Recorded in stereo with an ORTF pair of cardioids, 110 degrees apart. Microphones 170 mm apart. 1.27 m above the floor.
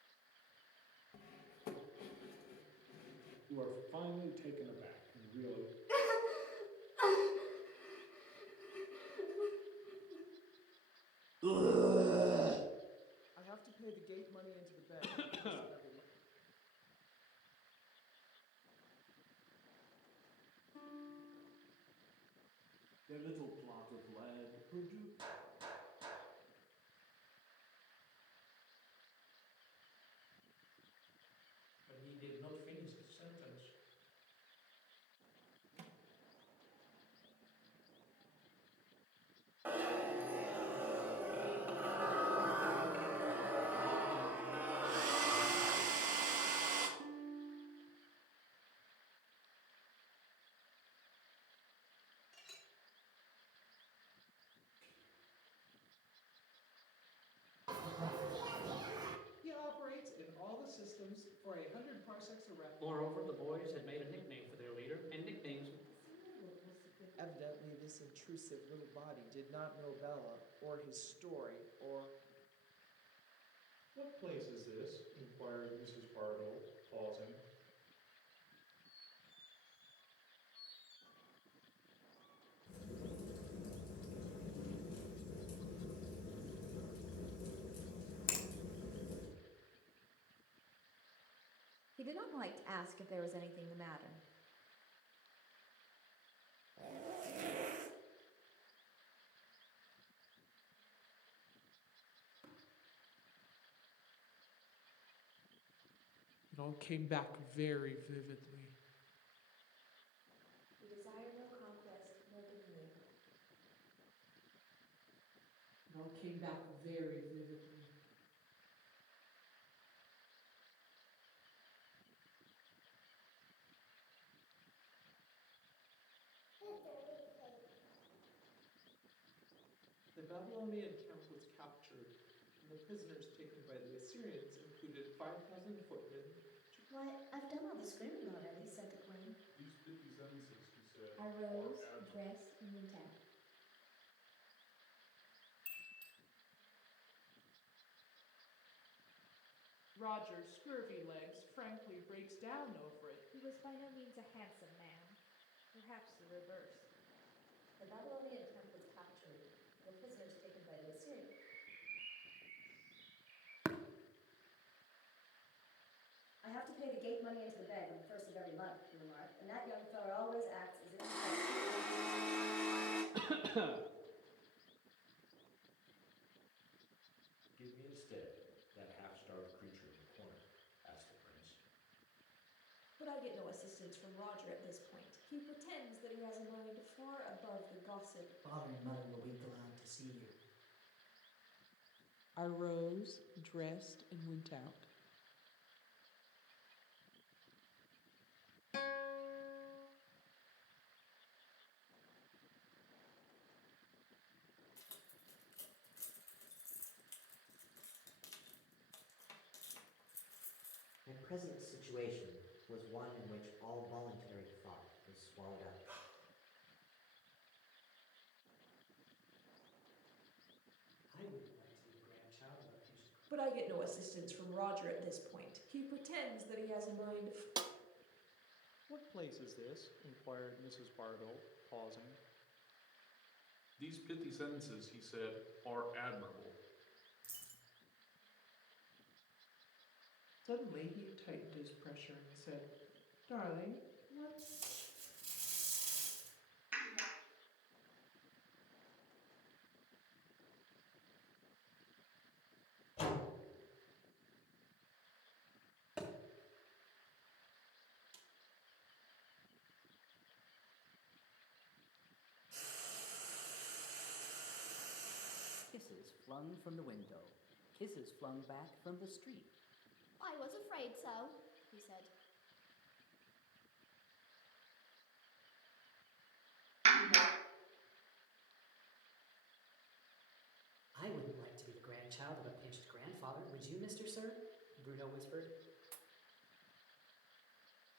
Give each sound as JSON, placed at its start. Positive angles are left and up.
{"t": 1.1, "sound": "cutlery clinking", "azimuth_deg": 70, "distance_m": 1.0}
{"t": 3.5, "sound": "a man speaking", "azimuth_deg": -55, "distance_m": 1.8}
{"t": 5.9, "sound": "a gasp", "azimuth_deg": 10, "distance_m": 2.0}
{"t": 11.4, "sound": "a scream", "azimuth_deg": -30, "distance_m": 1.1}
{"t": 13.4, "sound": "a woman speaking", "azimuth_deg": 25, "distance_m": 0.9}
{"t": 15.0, "sound": "a cough", "azimuth_deg": 40, "distance_m": 0.9}
{"t": 20.7, "sound": "a guitar", "azimuth_deg": 55, "distance_m": 3.0}
{"t": 23.1, "sound": "a man speaking", "azimuth_deg": -45, "distance_m": 1.2}
{"t": 25.2, "sound": "a gunshot", "azimuth_deg": -30, "distance_m": 1.6}
{"t": 31.9, "sound": "a woman speaking", "azimuth_deg": 50, "distance_m": 3.5}
{"t": 35.8, "sound": "a microwave", "azimuth_deg": -40, "distance_m": 1.1}
{"t": 39.6, "sound": "a zipper", "azimuth_deg": -10, "distance_m": 1.6}
{"t": 44.8, "sound": "a hair dryer", "azimuth_deg": -50, "distance_m": 1.4}
{"t": 47.0, "sound": "a guitar", "azimuth_deg": -70, "distance_m": 0.9}
{"t": 52.3, "sound": "a clink", "azimuth_deg": 0, "distance_m": 2.5}
{"t": 54.8, "sound": "whispering", "azimuth_deg": -65, "distance_m": 2.0}
{"t": 57.7, "sound": "a bell", "azimuth_deg": -25, "distance_m": 0.8}
{"t": 59.4, "sound": "a woman speaking", "azimuth_deg": 35, "distance_m": 2.0}
{"t": 62.8, "sound": "a man speaking", "azimuth_deg": 5, "distance_m": 2.5}
{"t": 65.9, "sound": "a woman speaking", "azimuth_deg": 65, "distance_m": 3.5}
{"t": 67.2, "sound": "a woman speaking", "azimuth_deg": -50, "distance_m": 0.8}
{"t": 74.0, "sound": "a man speaking", "azimuth_deg": -65, "distance_m": 3.0}
{"t": 78.5, "sound": "a squeak", "azimuth_deg": 45, "distance_m": 3.5}
{"t": 82.7, "sound": "a crack", "azimuth_deg": 65, "distance_m": 3.5}
{"t": 88.3, "sound": "a finger snap", "azimuth_deg": 55, "distance_m": 1.4}
{"t": 92.0, "sound": "a woman speaking", "azimuth_deg": -15, "distance_m": 1.0}
{"t": 96.8, "sound": "a zipper", "azimuth_deg": -50, "distance_m": 0.8}
{"t": 102.4, "sound": "tapping", "azimuth_deg": -35, "distance_m": 2.5}
{"t": 106.5, "sound": "a woman speaking", "azimuth_deg": 55, "distance_m": 0.6}
{"t": 110.8, "sound": "a woman speaking", "azimuth_deg": -30, "distance_m": 2.5}
{"t": 115.9, "sound": "a woman speaking", "azimuth_deg": -60, "distance_m": 2.0}
{"t": 126.6, "sound": "a child speaking", "azimuth_deg": 45, "distance_m": 2.5}
{"t": 130.2, "sound": "a woman speaking", "azimuth_deg": -5, "distance_m": 2.0}
{"t": 136.9, "sound": "a woman speaking", "azimuth_deg": 0, "distance_m": 2.5}
{"t": 139.5, "sound": "a man speaking", "azimuth_deg": 50, "distance_m": 3.5}
{"t": 141.2, "sound": "a woman speaking", "azimuth_deg": -30, "distance_m": 1.7}
{"t": 145.7, "sound": "a chime", "azimuth_deg": 5, "distance_m": 1.2}
{"t": 150.0, "sound": "a woman speaking", "azimuth_deg": 45, "distance_m": 1.0}
{"t": 153.3, "sound": "a woman speaking", "azimuth_deg": 25, "distance_m": 0.8}
{"t": 157.8, "sound": "a woman speaking", "azimuth_deg": -25, "distance_m": 2.5}
{"t": 161.3, "sound": "a bird", "azimuth_deg": -50, "distance_m": 1.4}
{"t": 163.7, "sound": "tapping", "azimuth_deg": -15, "distance_m": 0.6}
{"t": 166.4, "sound": "a woman speaking", "azimuth_deg": 65, "distance_m": 2.0}
{"t": 171.0, "sound": "a blender", "azimuth_deg": 10, "distance_m": 2.0}
{"t": 173.1, "sound": "a cough", "azimuth_deg": -25, "distance_m": 0.8}
{"t": 177.6, "sound": "a man speaking", "azimuth_deg": 65, "distance_m": 2.5}
{"t": 183.0, "sound": "a woman speaking", "azimuth_deg": 35, "distance_m": 1.5}
{"t": 188.4, "sound": "a man speaking", "azimuth_deg": -40, "distance_m": 3.0}
{"t": 192.4, "sound": "a woman speaking", "azimuth_deg": 30, "distance_m": 0.5}
{"t": 198.7, "sound": "a guitar", "azimuth_deg": 55, "distance_m": 0.6}
{"t": 204.8, "sound": "keys jangling", "azimuth_deg": 20, "distance_m": 0.9}
{"t": 211.1, "sound": "a man speaking", "azimuth_deg": 35, "distance_m": 1.6}
{"t": 215.8, "sound": "breathing", "azimuth_deg": -10, "distance_m": 1.6}
{"t": 221.1, "sound": "a man speaking", "azimuth_deg": 55, "distance_m": 3.5}
{"t": 223.3, "sound": "a woman speaking", "azimuth_deg": -55, "distance_m": 1.8}
{"t": 227.6, "sound": "a snare drum", "azimuth_deg": -25, "distance_m": 0.6}
{"t": 228.9, "sound": "a man speaking", "azimuth_deg": 25, "distance_m": 0.7}
{"t": 233.8, "sound": "a man speaking", "azimuth_deg": 5, "distance_m": 1.8}
{"t": 237.2, "sound": "a dropped coin", "azimuth_deg": -15, "distance_m": 1.7}
{"t": 240.4, "sound": "a woman speaking", "azimuth_deg": 70, "distance_m": 1.5}
{"t": 244.4, "sound": "tape being pulled", "azimuth_deg": -45, "distance_m": 3.0}
{"t": 246.7, "sound": "a clap", "azimuth_deg": -10, "distance_m": 1.1}
{"t": 253.0, "sound": "a door slam", "azimuth_deg": 40, "distance_m": 4.0}
{"t": 256.0, "sound": "a thud", "azimuth_deg": -5, "distance_m": 2.5}
{"t": 258.1, "sound": "a snare drum", "azimuth_deg": -35, "distance_m": 1.5}
{"t": 262.5, "sound": "frying", "azimuth_deg": -45, "distance_m": 2.0}
{"t": 265.7, "sound": "a man speaking", "azimuth_deg": 30, "distance_m": 0.7}
{"t": 270.2, "sound": "a woman speaking", "azimuth_deg": 30, "distance_m": 1.0}
{"t": 276.9, "sound": "a clap", "azimuth_deg": -35, "distance_m": 0.8}
{"t": 280.9, "sound": "a man speaking", "azimuth_deg": -25, "distance_m": 1.8}
{"t": 285.9, "sound": "a pop", "azimuth_deg": -60, "distance_m": 0.5}